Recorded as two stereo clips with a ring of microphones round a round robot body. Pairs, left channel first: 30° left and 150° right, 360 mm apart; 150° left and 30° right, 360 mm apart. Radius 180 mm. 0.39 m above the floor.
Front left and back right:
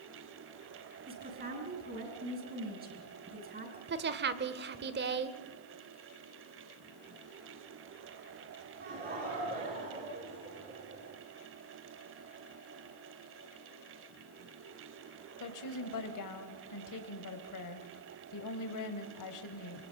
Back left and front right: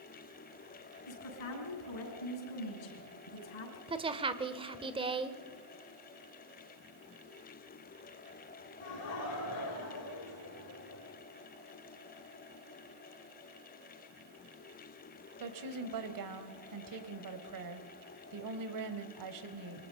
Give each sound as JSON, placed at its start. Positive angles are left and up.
{"t": 1.1, "sound": "a woman speaking", "azimuth_deg": 145, "distance_m": 6.5}
{"t": 3.9, "sound": "a woman speaking", "azimuth_deg": -100, "distance_m": 1.3}
{"t": 8.8, "sound": "laughter", "azimuth_deg": 150, "distance_m": 6.5}
{"t": 15.4, "sound": "a woman speaking", "azimuth_deg": 0, "distance_m": 2.0}